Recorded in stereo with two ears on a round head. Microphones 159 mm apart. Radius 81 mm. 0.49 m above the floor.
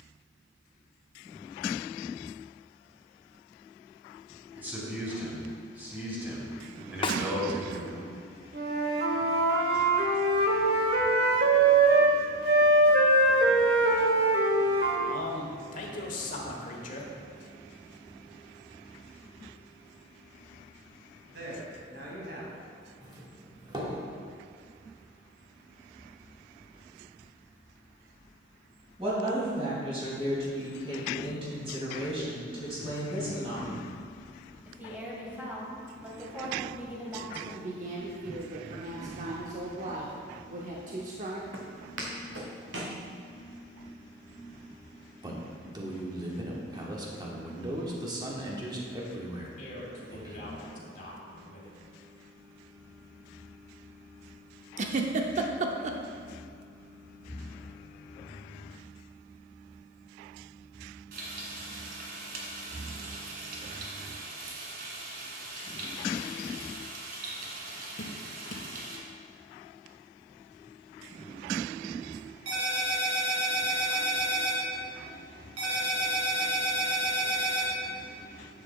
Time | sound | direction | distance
4.5 | a man speaking | 10° right (ahead or behind) | 3 m
7.0 | a snare drum | 30° left (ahead or behind) | 0.6 m
8.5 | a flute | 60° right (ahead or behind) | 1.1 m
15.1 | a man speaking | 45° left (ahead or behind) | 1.5 m
21.3 | a man speaking | 60° right (ahead or behind) | 2.5 m
23.0 | a doorbell | 25° right (ahead or behind) | 1.7 m
29.0 | a woman speaking | 30° right (ahead or behind) | 3.5 m
34.6 | a woman speaking | 10° right (ahead or behind) | 2.5 m
37.5 | a woman speaking | 45° right (ahead or behind) | 0.9 m
41.5 | footsteps | 75° right (ahead or behind) | 1.9 m
45.2 | a man speaking | 25° right (ahead or behind) | 1.4 m
49.6 | a man speaking | 45° left (ahead or behind) | 3 m
54.8 | a giggle | 40° right (ahead or behind) | 0.7 m
61.1 | frying | 50° right (ahead or behind) | 1.5 m
68.0 | dripping | 55° left (ahead or behind) | 2 m
72.5 | a ringtone | 80° right | 3 m